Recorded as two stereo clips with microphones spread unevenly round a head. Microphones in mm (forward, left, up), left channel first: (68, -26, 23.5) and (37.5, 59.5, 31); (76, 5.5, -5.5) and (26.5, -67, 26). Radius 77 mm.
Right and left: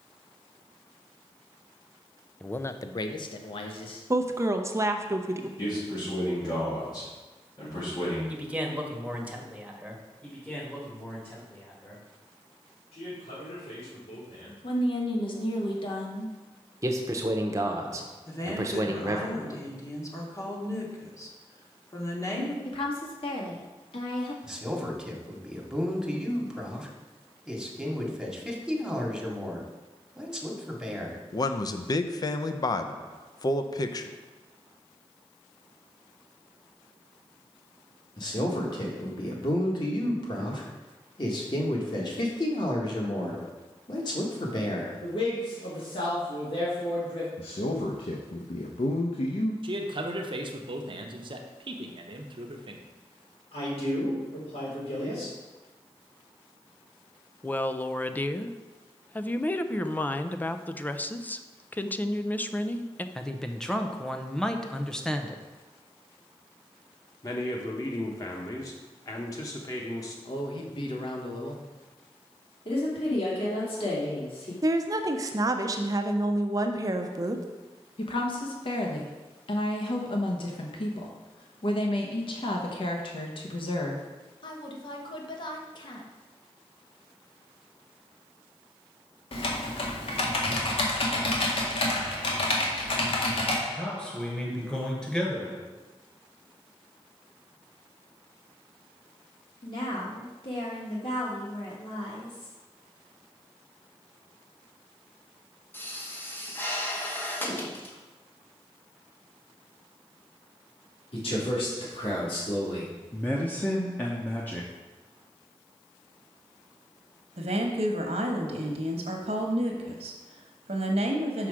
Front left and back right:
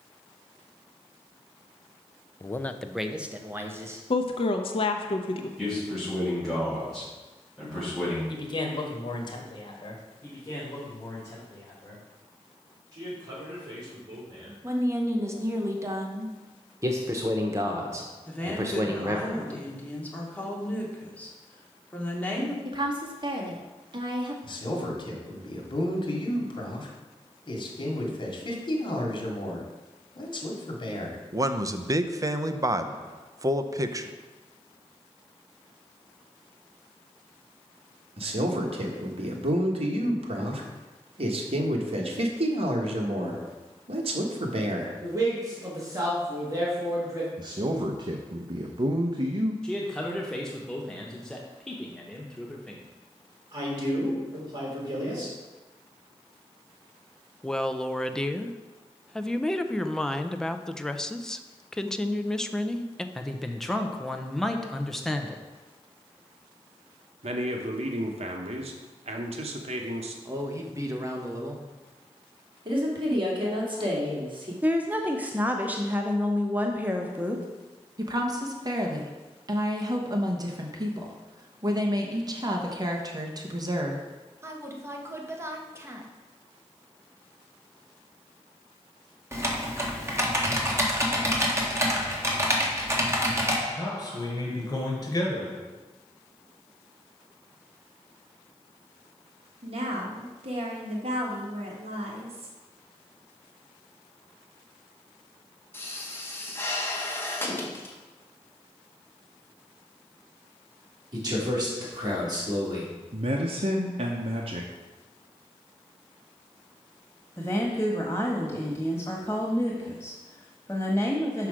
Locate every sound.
2.4 s a man speaking: 5° left, 0.6 m; by 4.0 s 65° right, 1.2 m
4.1 s a woman speaking: 50° left, 0.7 m
5.6 s a man speaking: 35° right, 4 m
8.3 s a man speaking: 35° left, 1.6 m
10.2 s a man speaking: straight ahead, 3.5 m
12.9 s a man speaking: 80° right, 4 m
14.6 s a woman speaking: 60° right, 1.5 m
16.8 s a man speaking: 160° left, 0.8 m
18.3 s a woman speaking: 20° right, 2 m
22.6 s a woman speaking: 90° right, 1.8 m
24.4 s a man speaking: 25° left, 2 m
31.3 s a man speaking: 65° right, 0.6 m
38.2 s a man speaking: 110° right, 1.3 m
45.0 s a man speaking: 70° right, 2 m
47.4 s a man speaking: 85° right, 0.7 m
49.6 s a man speaking: 125° left, 0.8 m
53.5 s a man speaking: 80° right, 4 m
57.4 s a woman speaking: 10° right, 0.6 m
63.1 s a man speaking: straight ahead, 0.7 m
67.2 s a man speaking: 120° right, 1.0 m
70.2 s a man speaking: 65° right, 1.4 m
72.7 s a woman speaking: 95° right, 2.5 m
74.6 s a woman speaking: 145° left, 0.6 m
78.0 s a woman speaking: 75° right, 1.1 m
84.4 s a woman speaking: 60° right, 1.5 m
89.3 s typing on a keyboard: 65° right, 1.7 m
93.7 s a man speaking: 10° left, 4 m
99.6 s a woman speaking: 115° right, 1.2 m
105.7 s a pop: 5° right, 1.7 m
111.1 s a man speaking: 80° right, 3 m
113.1 s a man speaking: 130° right, 0.8 m
117.4 s a woman speaking: 125° left, 1.1 m